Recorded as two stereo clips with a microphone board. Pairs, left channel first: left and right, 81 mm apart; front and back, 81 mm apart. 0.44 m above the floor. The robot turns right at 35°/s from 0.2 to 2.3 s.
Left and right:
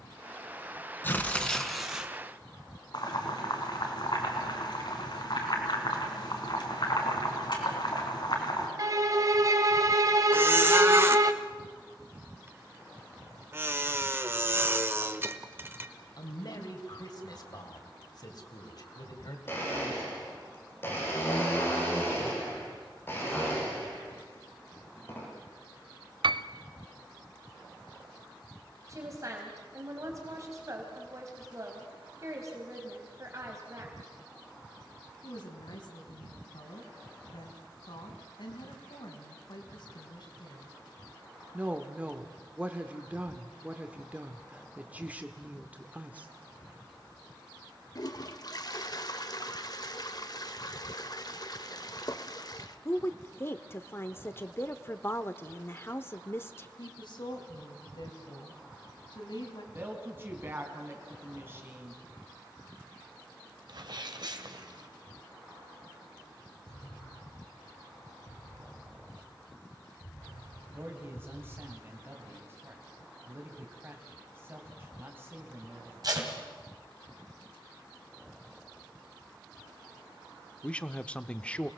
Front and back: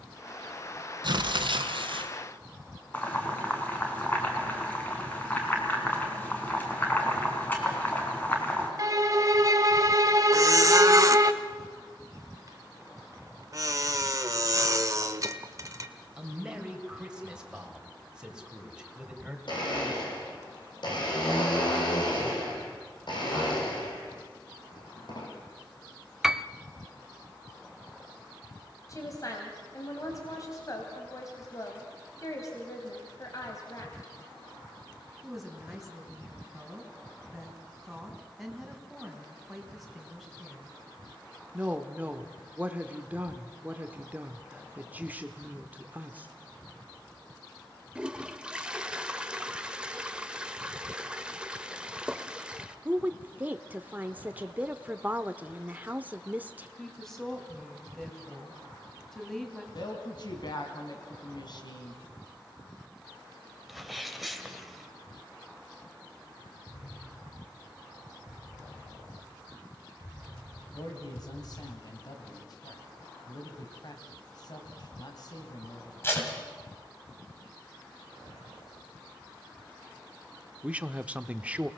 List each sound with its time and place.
1.0 s tearing paper: 155° left, 1.6 m; by 2.1 s 165° right, 1.6 m
2.9 s boiling: 70° left, 3.5 m
8.8 s a violin: 135° right, 0.9 m
10.3 s a squeak: 145° right, 1.1 m
16.2 s a man speaking: 100° left, 2.5 m
19.5 s a blender: 30° left, 7 m
26.2 s a piano: 95° right, 0.5 m
28.9 s a woman speaking: 45° right, 3.5 m
35.2 s a woman speaking: 90° left, 4 m
41.5 s a woman speaking: 135° right, 1.3 m
48.0 s a toilet flushing: 100° left, 1.0 m
52.9 s a woman speaking: 120° left, 0.8 m
56.8 s a woman speaking: 85° left, 3 m
59.7 s a woman speaking: 30° right, 3 m
63.7 s a sneeze: 90° right, 2.5 m
66.7 s an explosion: 55° left, 3.5 m
70.7 s a man speaking: 30° right, 3.5 m
76.0 s tape being pulled: 60° right, 3.5 m
80.6 s a man speaking: 135° left, 0.7 m